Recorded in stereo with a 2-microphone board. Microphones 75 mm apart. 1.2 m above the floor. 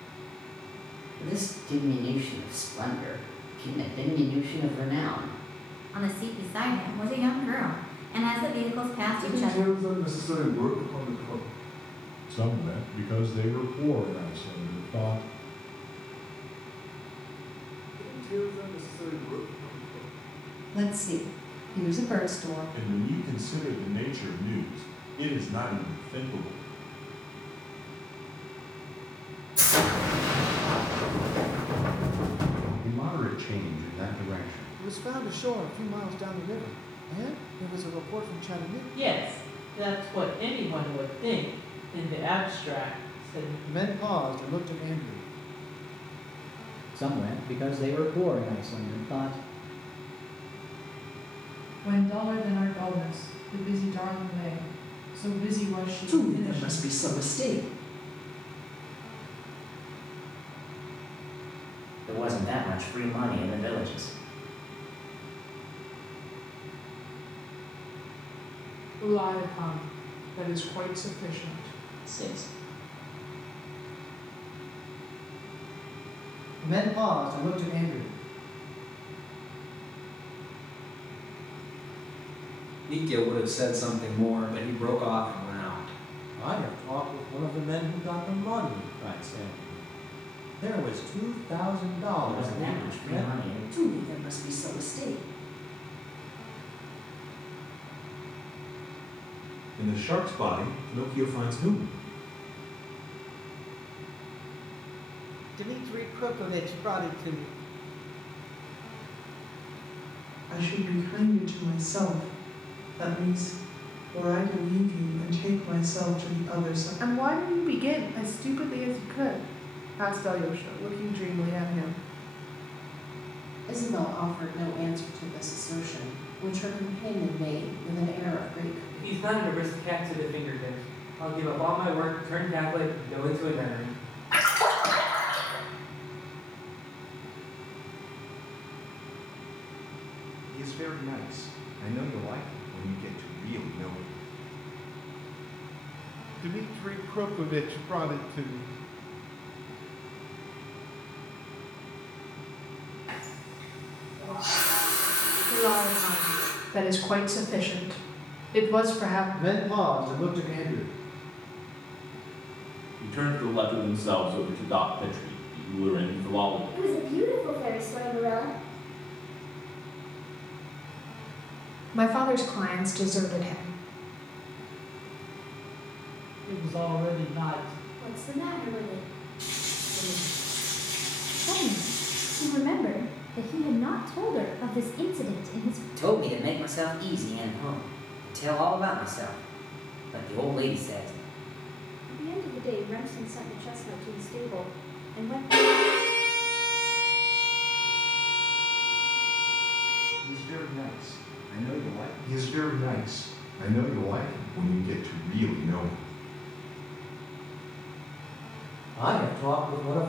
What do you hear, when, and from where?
1.2 s a man speaking: 85° right, 1.7 m
5.9 s a woman speaking: 25° right (ahead or behind), 1.0 m
9.2 s a man speaking: 45° right (ahead or behind), 2.5 m
12.3 s a man speaking: 75° left (ahead or behind), 1.0 m
18.0 s a man speaking: 30° left (ahead or behind), 1.2 m
20.7 s a woman speaking: centre (ahead or behind), 1.2 m
22.7 s a man speaking: 60° right (ahead or behind), 1.2 m
29.6 s an explosion: 70° right (ahead or behind), 2.5 m
32.8 s a man speaking: 65° right (ahead or behind), 0.9 m
34.8 s a man speaking: 60° right (ahead or behind), 0.5 m
39.0 s a woman speaking: 80° right, 2 m
43.7 s a man speaking: 65° left (ahead or behind), 0.5 m
47.0 s a man speaking: centre (ahead or behind), 0.6 m
51.8 s a woman speaking: 35° left (ahead or behind), 1.6 m
56.1 s a woman speaking: 20° left (ahead or behind), 1.0 m
62.1 s a man speaking: 50° right (ahead or behind), 2.5 m
69.0 s a woman speaking: 65° left (ahead or behind), 1.0 m
72.1 s a man speaking: 40° right (ahead or behind), 1.6 m
76.6 s a man speaking: 55° right (ahead or behind), 1.4 m
82.9 s a man speaking: 20° right (ahead or behind), 1.4 m
86.4 s a man speaking: 35° right (ahead or behind), 1.0 m
92.2 s a man speaking: 65° right (ahead or behind), 2.5 m
93.7 s a woman speaking: 85° right, 1.6 m
99.8 s a man speaking: 75° right (ahead or behind), 1.3 m
105.6 s a man speaking: 55° right (ahead or behind), 0.6 m
110.5 s a woman speaking: 80° right, 2.0 m
117.0 s a woman speaking: 20° right (ahead or behind), 0.8 m
123.7 s a woman speaking: 40° left (ahead or behind), 1.4 m
128.9 s a man speaking: 40° right (ahead or behind), 2 m
134.3 s a splash: 40° left (ahead or behind), 1.5 m
140.5 s a man speaking: 35° right (ahead or behind), 0.8 m
146.4 s a man speaking: 20° right (ahead or behind), 0.5 m
153.1 s a running tap: 65° right (ahead or behind), 1.6 m
155.5 s a woman speaking: centre (ahead or behind), 1.2 m
159.3 s a man speaking: 10° left (ahead or behind), 0.9 m
163.0 s a man speaking: 80° right, 2 m
166.7 s a woman speaking: 50° right (ahead or behind), 1.9 m
171.9 s a woman speaking: centre (ahead or behind), 1.2 m
176.5 s a man speaking: 55° right (ahead or behind), 1.2 m
178.0 s a woman speaking: 50° right (ahead or behind), 2.5 m
179.4 s a running tap: 85° right, 2.5 m
181.5 s a woman speaking: 50° left (ahead or behind), 0.6 m
186.0 s a man speaking: 55° right (ahead or behind), 1.1 m
192.1 s a woman speaking: 35° right (ahead or behind), 0.8 m
195.5 s a violin: 75° left (ahead or behind), 1.1 m
200.2 s a man speaking: 50° left (ahead or behind), 1.8 m
202.2 s a man speaking: 60° right (ahead or behind), 1.6 m
209.0 s a man speaking: 50° left (ahead or behind), 1.3 m